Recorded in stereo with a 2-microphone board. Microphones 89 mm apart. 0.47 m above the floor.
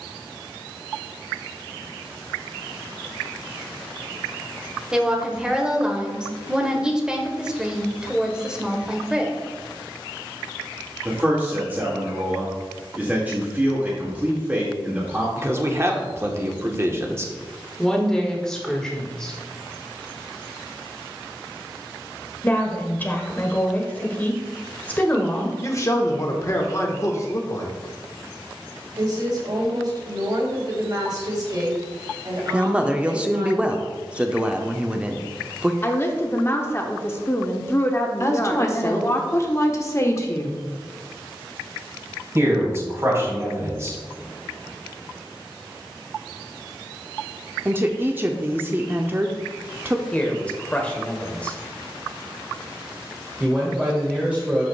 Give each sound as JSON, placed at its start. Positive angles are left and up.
{"t": 4.9, "sound": "a woman speaking", "side_deg": -10, "distance_m": 1.3}
{"t": 11.1, "sound": "a man speaking", "side_deg": -20, "distance_m": 1.6}
{"t": 15.4, "sound": "a man speaking", "side_deg": -30, "distance_m": 1.1}
{"t": 17.8, "sound": "a woman speaking", "side_deg": 5, "distance_m": 1.5}
{"t": 22.4, "sound": "a woman speaking", "side_deg": 20, "distance_m": 1.4}
{"t": 25.6, "sound": "a man speaking", "side_deg": 35, "distance_m": 1.2}
{"t": 29.0, "sound": "a woman speaking", "side_deg": -45, "distance_m": 3.0}
{"t": 32.5, "sound": "a man speaking", "side_deg": -15, "distance_m": 0.7}
{"t": 35.8, "sound": "a woman speaking", "side_deg": 25, "distance_m": 0.8}
{"t": 38.2, "sound": "a woman speaking", "side_deg": 30, "distance_m": 1.2}
{"t": 42.4, "sound": "a man speaking", "side_deg": -30, "distance_m": 3.0}
{"t": 47.6, "sound": "a woman speaking", "side_deg": -25, "distance_m": 0.7}
{"t": 50.1, "sound": "a man speaking", "side_deg": 15, "distance_m": 1.4}
{"t": 53.4, "sound": "a man speaking", "side_deg": -15, "distance_m": 1.7}